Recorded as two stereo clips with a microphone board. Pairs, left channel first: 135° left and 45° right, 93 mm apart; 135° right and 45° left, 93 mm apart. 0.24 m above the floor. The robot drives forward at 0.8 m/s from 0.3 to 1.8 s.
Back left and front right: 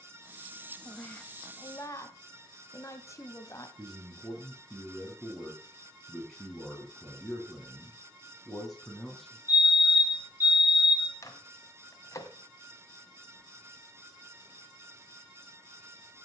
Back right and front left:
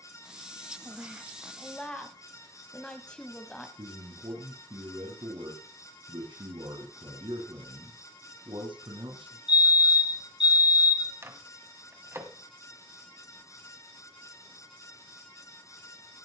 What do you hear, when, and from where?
0.8 s a woman speaking: 70° left, 1.1 m; by 3.7 s 150° left, 1.3 m
3.8 s a man speaking: 45° left, 2.5 m
9.5 s a fire alarm: 110° right, 8.5 m
11.2 s a microwave: 100° left, 1.6 m